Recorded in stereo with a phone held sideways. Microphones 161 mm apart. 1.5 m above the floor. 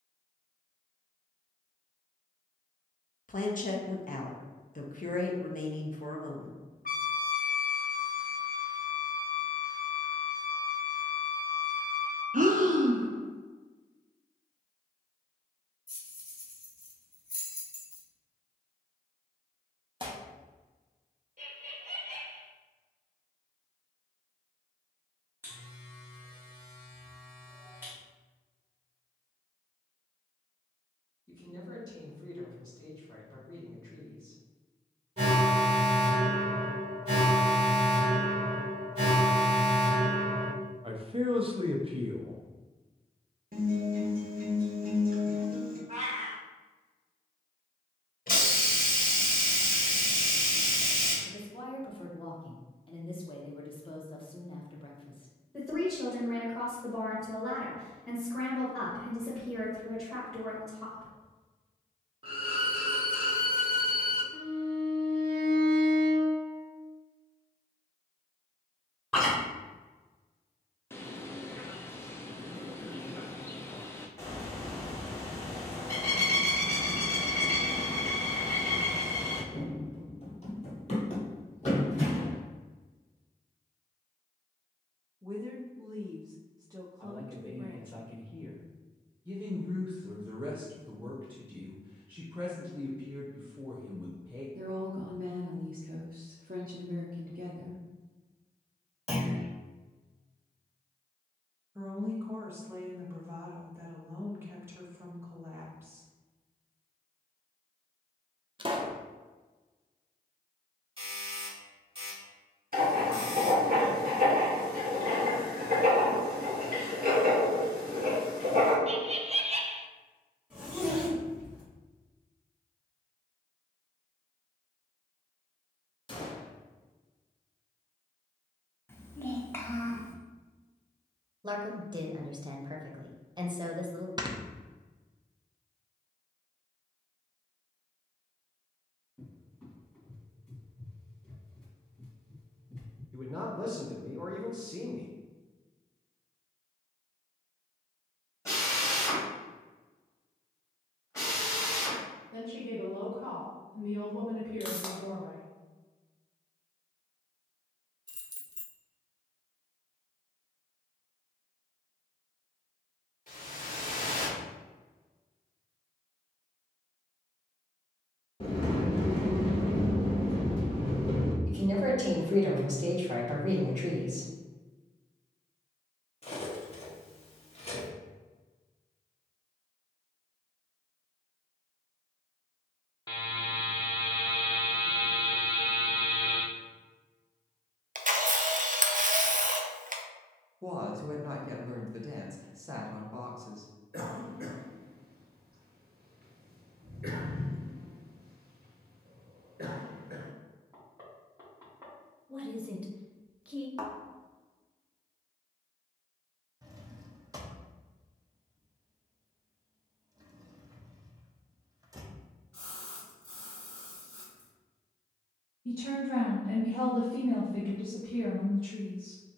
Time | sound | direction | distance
3.3 | a woman speaking | 55° left (ahead or behind) | 0.9 m
6.8 | a trumpet | 60° left (ahead or behind) | 0.6 m
12.3 | breathing | 55° right (ahead or behind) | 0.5 m
15.9 | keys jangling | 20° left (ahead or behind) | 1.4 m
20.0 | tearing paper | 30° right (ahead or behind) | 1.3 m
21.4 | laughter | 55° right (ahead or behind) | 1.7 m
25.4 | a buzzer | 10° right (ahead or behind) | 1.7 m
31.3 | a man speaking | 25° left (ahead or behind) | 2 m
35.2 | an alarm | 45° right (ahead or behind) | 2 m
40.8 | a man speaking | 35° right (ahead or behind) | 0.7 m
43.5 | a guitar | 65° right (ahead or behind) | 1.2 m
45.9 | a cat meowing | 45° right (ahead or behind) | 1.2 m
48.3 | a hiss | 65° left (ahead or behind) | 1.3 m
51.2 | a woman speaking | 35° left (ahead or behind) | 1.0 m
55.5 | a woman speaking | centre (ahead or behind) | 1.6 m
62.2 | a violin | 35° right (ahead or behind) | 1.0 m
64.3 | a violin | 10° left (ahead or behind) | 1.5 m
69.1 | chewing | 5° left (ahead or behind) | 1.6 m
70.9 | a bird | 15° left (ahead or behind) | 0.5 m
74.2 | a bird | 15° left (ahead or behind) | 1.1 m
79.5 | running footsteps | 25° left (ahead or behind) | 1.8 m
85.2 | a woman speaking | 20° right (ahead or behind) | 0.5 m
87.0 | a man speaking | 30° left (ahead or behind) | 1.5 m
89.2 | a woman speaking | 15° right (ahead or behind) | 0.8 m
94.5 | a woman speaking | 65° right (ahead or behind) | 0.6 m
99.1 | a clunk | 35° left (ahead or behind) | 2 m
101.8 | a woman speaking | 15° right (ahead or behind) | 1.2 m
108.6 | a pop | 30° right (ahead or behind) | 0.5 m
111.0 | a doorbell | 35° right (ahead or behind) | 2 m
112.7 | writing | 65° right (ahead or behind) | 1.9 m
118.9 | laughter | 40° right (ahead or behind) | 0.5 m
120.5 | a zipper | 10° right (ahead or behind) | 1.9 m
126.1 | a gunshot | 30° left (ahead or behind) | 1.0 m
128.9 | a child speaking | 15° left (ahead or behind) | 0.9 m
131.4 | a woman speaking | 30° right (ahead or behind) | 0.8 m
134.2 | snoring | 25° right (ahead or behind) | 0.5 m
139.2 | a cupboard door | 5° left (ahead or behind) | 1.8 m
143.1 | a man speaking | 5° right (ahead or behind) | 0.8 m
148.4 | a drill | 15° left (ahead or behind) | 1.5 m
152.3 | a woman speaking | 85° left | 1.6 m
154.6 | a pop | 5° left (ahead or behind) | 1.3 m
158.1 | keys jangling | 25° right (ahead or behind) | 0.7 m
163.3 | a whoosh | 55° left (ahead or behind) | 1.7 m
168.4 | a sliding door | 35° left (ahead or behind) | 1.3 m
171.4 | a man speaking | 45° right (ahead or behind) | 1.8 m
176.2 | cutlery clinking | 40° left (ahead or behind) | 1.1 m
183.1 | a buzzer | 25° left (ahead or behind) | 0.9 m
187.9 | a camera shutter | 55° right (ahead or behind) | 0.5 m
190.6 | a woman speaking | 20° right (ahead or behind) | 0.9 m
193.9 | a cough | 70° right (ahead or behind) | 1.2 m
200.7 | knocking | 20° right (ahead or behind) | 1.8 m
202.3 | a woman speaking | 10° right (ahead or behind) | 0.9 m
203.8 | a thud | 25° right (ahead or behind) | 1.0 m
206.6 | a drawer | 20° right (ahead or behind) | 0.7 m
212.5 | a splash | 10° left (ahead or behind) | 1.7 m
215.7 | a woman speaking | 65° left (ahead or behind) | 0.9 m